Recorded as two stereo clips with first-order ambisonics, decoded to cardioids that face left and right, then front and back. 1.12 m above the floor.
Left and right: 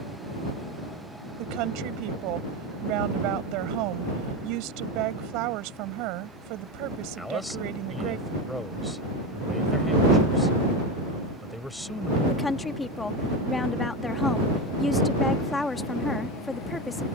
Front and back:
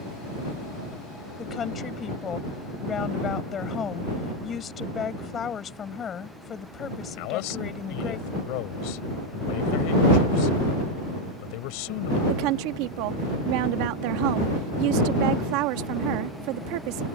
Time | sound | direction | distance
1.4 | a woman speaking | 65° right | ?
7.2 | a man speaking | 5° left | ?
12.3 | a woman speaking | 170° left | ?